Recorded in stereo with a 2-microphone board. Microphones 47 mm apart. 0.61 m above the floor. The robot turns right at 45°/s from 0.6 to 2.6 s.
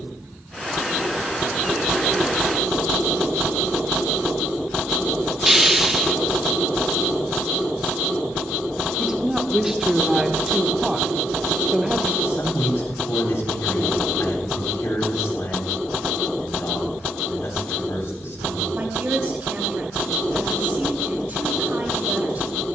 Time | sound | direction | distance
5.5 | a hiss | 10° right (ahead or behind) | 0.8 m
9.0 | a woman speaking | 15° right (ahead or behind) | 1.1 m
12.2 | a man speaking | 75° left (ahead or behind) | 3 m
18.7 | a woman speaking | 45° right (ahead or behind) | 2.5 m